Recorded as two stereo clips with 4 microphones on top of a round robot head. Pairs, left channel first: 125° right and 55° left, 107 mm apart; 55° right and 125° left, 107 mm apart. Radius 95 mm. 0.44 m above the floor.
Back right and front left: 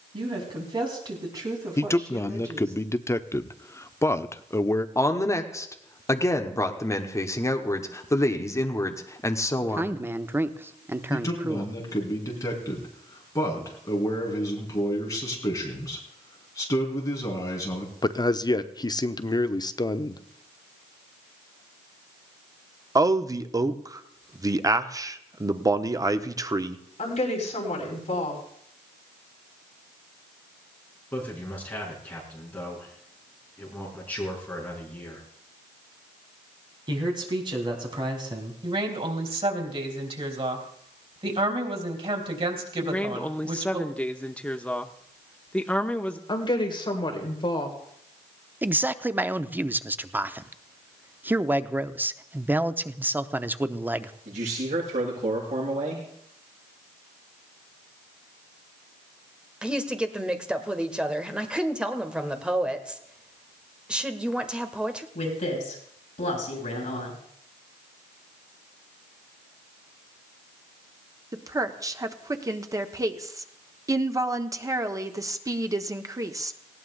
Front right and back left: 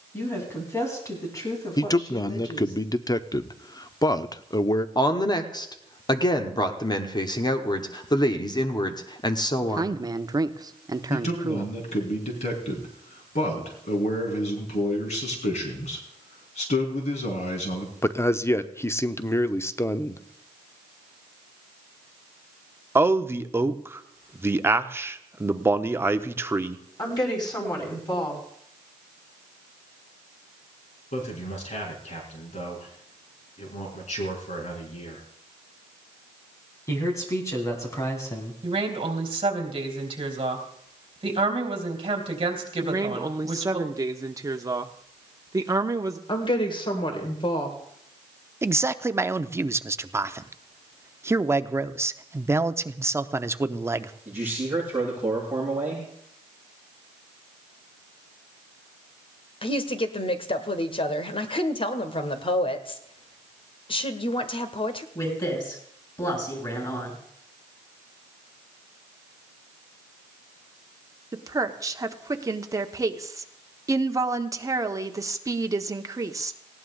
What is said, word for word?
You have confessed to the truth of he what took none that could be detected, but aware... On the next, again brought the men facing outwards, the ladies inwards, and so on. Kind man drinks and turns cruel. He took none that could be detected, but, aware of his employer's suspicions, stood with his eyes on it. But as yet he seemed merely stunned. Oh, the oak, the ash, and the bonny ivy tree. I'm getting somewhat involved. Both of you must have it, Captain, though it won't mature for another year. He heard speeches that surprised him. He reigned only seven days in Tirzah. The army was encamped against Gibbethon. He reigned only which seven days in Tirzah. The army was... I'm getting somewhat involved. Exactly my own views, Mister Boffin. Here Wag rose, and balancing himself on his wooden leg. Did you see her throw the chloroform away? I used to get them mixed up with each other, and I couldn't tell them from the poets. Should you want to have poetry? With this, Flossie ran on. The perch have quickened their pace. Involuntarily the speed is increased.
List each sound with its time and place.
0.1 s a woman speaking: 15° left, 4.5 m; by 2.8 s 10° right, 5 m
1.8 s a man speaking: 75° right, 0.8 m
5.0 s a woman speaking: 75° right, 1.2 m
9.6 s a man speaking: 110° left, 1.0 m
11.1 s a man speaking: 65° right, 4.5 m
18.0 s a man speaking: 105° right, 0.9 m
22.9 s a man speaking: 75° left, 1.0 m
27.0 s a woman speaking: 105° right, 5 m
31.1 s a man speaking: 50° right, 5 m
36.9 s a man speaking: 10° left, 3.5 m
38.6 s a woman speaking: 90° left, 3.5 m
42.8 s a woman speaking: 160° left, 0.9 m
46.3 s a woman speaking: 85° right, 2.5 m
48.6 s a man speaking: 105° left, 0.8 m
54.2 s a man speaking: 50° left, 7.5 m
59.6 s a woman speaking: 25° right, 1.6 m
65.2 s a woman speaking: 110° right, 6 m
71.3 s a woman speaking: 90° left, 1.2 m